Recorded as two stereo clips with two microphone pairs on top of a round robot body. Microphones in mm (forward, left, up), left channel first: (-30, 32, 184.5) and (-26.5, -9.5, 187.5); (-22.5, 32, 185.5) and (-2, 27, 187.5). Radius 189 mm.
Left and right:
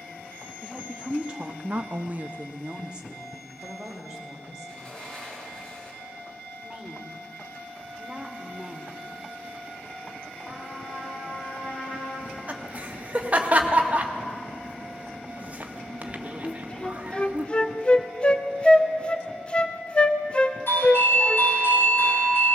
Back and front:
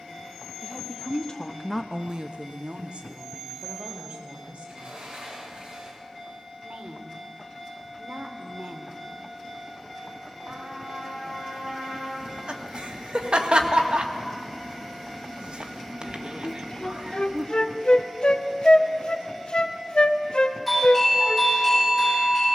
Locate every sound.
0.6 s a woman speaking: 170° right, 2 m; by 4.9 s 10° right, 4.5 m
4.7 s a sliding door: 25° left, 4 m
6.6 s a woman speaking: 10° right, 2.5 m
10.4 s a trumpet: 25° left, 6.5 m
12.2 s laughter: 35° right, 2 m
16.4 s a flute: 150° left, 1.2 m
20.7 s a doorbell: 75° left, 7.5 m